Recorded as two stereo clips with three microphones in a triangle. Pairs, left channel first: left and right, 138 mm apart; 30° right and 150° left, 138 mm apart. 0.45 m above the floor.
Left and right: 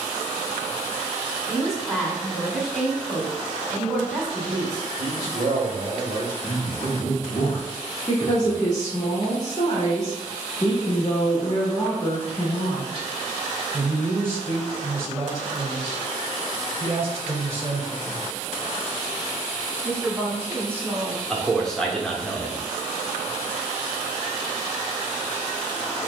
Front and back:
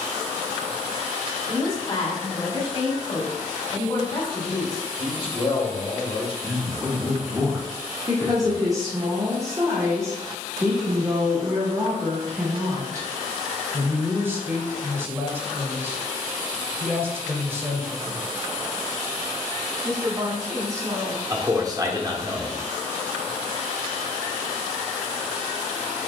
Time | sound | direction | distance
1.5 | a woman speaking | straight ahead | 1.9 m
5.0 | a man speaking | 60° right | 1.3 m
6.4 | a man speaking | 85° left | 1.1 m
8.1 | a woman speaking | 115° left | 1.0 m
13.7 | a man speaking | 145° right | 0.8 m
19.8 | a woman speaking | 155° right | 1.0 m
21.3 | a man speaking | 170° left | 0.8 m